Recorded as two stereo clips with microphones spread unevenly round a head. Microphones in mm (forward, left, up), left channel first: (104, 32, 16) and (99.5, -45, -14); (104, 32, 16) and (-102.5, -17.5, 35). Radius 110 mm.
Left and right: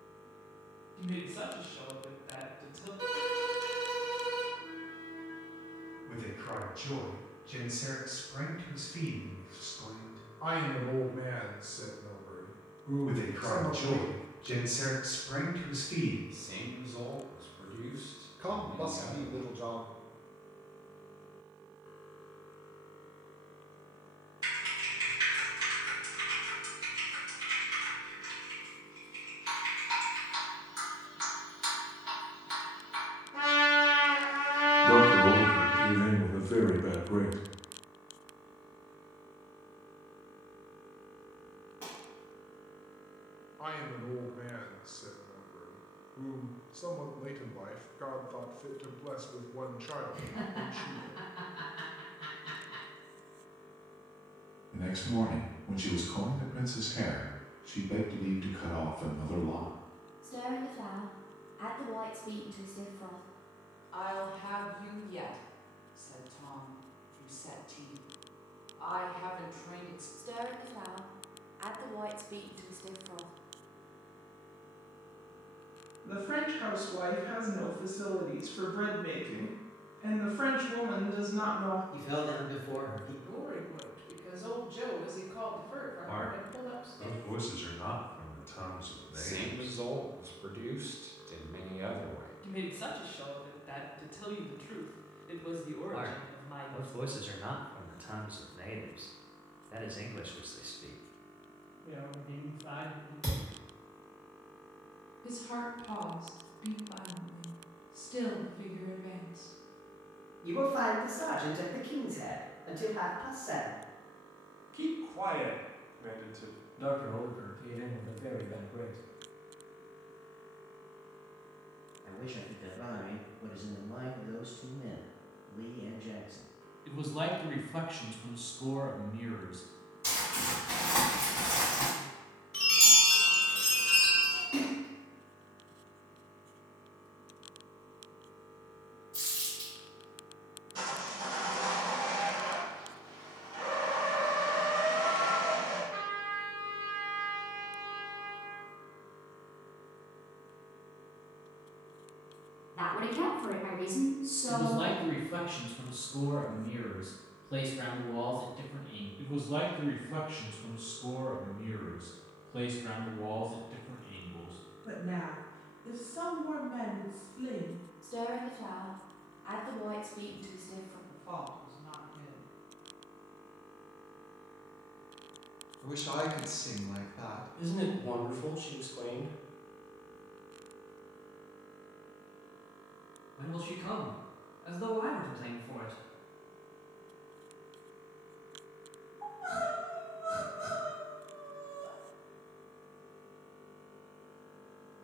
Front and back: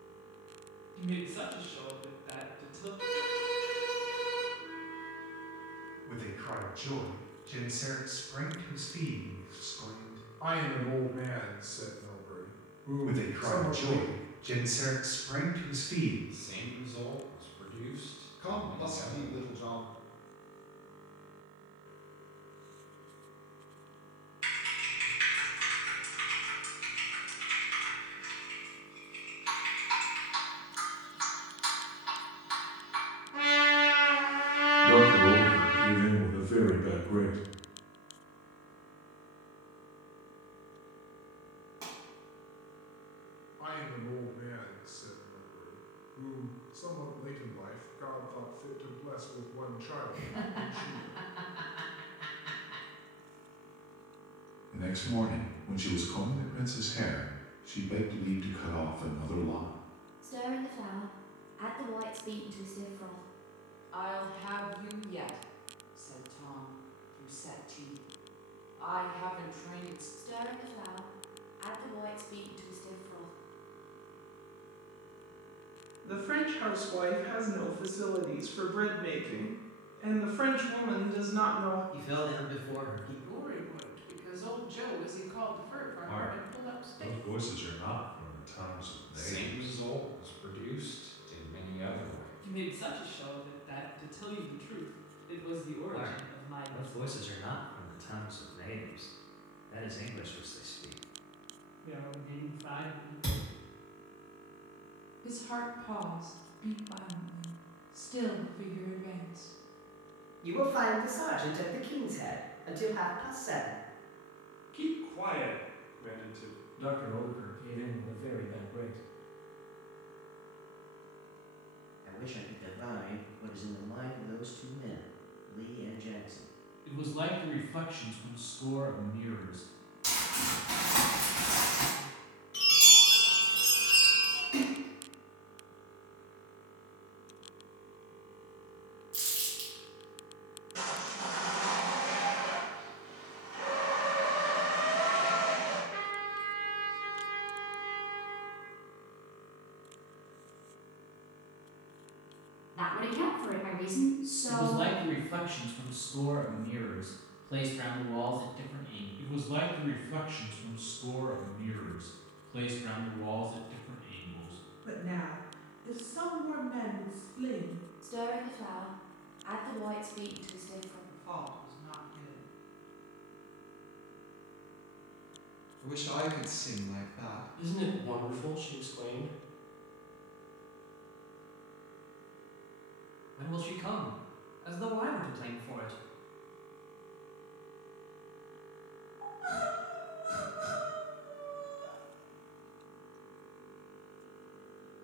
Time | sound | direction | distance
1.0 | a woman speaking | 150° right | 0.7 m
3.0 | a violin | 80° right | 0.7 m
4.6 | a flute | 135° left | 1.2 m
6.1 | a man speaking | 110° left | 1.3 m
10.4 | a man speaking | 110° left | 1.3 m
13.0 | a man speaking | 115° left | 0.9 m
16.3 | a man speaking | 90° right | 0.8 m
18.4 | a man speaking | 20° right | 0.6 m
24.4 | typing on a keyboard | 125° right | 0.9 m
29.5 | dripping | 110° left | 1.1 m
33.3 | a trumpet | 170° right | 1.5 m
34.8 | a man speaking | 50° left | 0.6 m
41.8 | a pop | 125° left | 0.8 m
43.6 | a man speaking | straight ahead | 0.6 m
50.1 | laughter | 105° left | 1.3 m
54.7 | a man speaking | 90° left | 1.2 m
60.2 | a woman speaking | 115° left | 0.6 m
63.9 | a woman speaking | 85° left | 0.8 m
70.2 | a woman speaking | 20° right | 0.5 m
76.0 | a woman speaking | 160° left | 0.8 m
81.9 | a man speaking | 45° left | 0.8 m
83.2 | a woman speaking | straight behind | 0.8 m
86.1 | a man speaking | 70° left | 0.6 m
89.1 | a man speaking | 25° right | 0.5 m
92.4 | a woman speaking | 15° left | 0.9 m
95.9 | a man speaking | 5° right | 0.5 m
101.8 | a woman speaking | 165° right | 0.6 m
103.2 | a thud | 80° left | 1.0 m
105.2 | a woman speaking | 90° left | 0.6 m
110.4 | a man speaking | 160° right | 0.7 m
114.7 | a man speaking | 50° right | 0.7 m
116.8 | a man speaking | 40° left | 1.1 m
122.0 | a man speaking | 150° left | 1.0 m
126.8 | a man speaking | 5° left | 0.8 m
130.0 | crumpling | straight behind | 1.5 m
132.5 | a chime | 25° left | 1.6 m
134.5 | a splash | 95° left | 1.8 m
139.1 | crumpling | 155° right | 0.8 m
140.8 | sawing | 120° right | 0.9 m
145.9 | a trumpet | 55° right | 0.8 m
152.8 | a woman speaking | 25° left | 1.0 m
154.5 | a man speaking | 120° left | 0.8 m
159.2 | a man speaking | 155° left | 0.7 m
164.8 | a woman speaking | 155° left | 0.7 m
168.0 | a woman speaking | 120° left | 0.7 m
171.1 | a woman speaking | 160° left | 0.8 m
175.8 | a woman speaking | 65° left | 0.5 m
177.6 | a man speaking | 30° left | 0.8 m
183.4 | a man speaking | 120° left | 0.6 m
189.2 | crying | 135° right | 1.1 m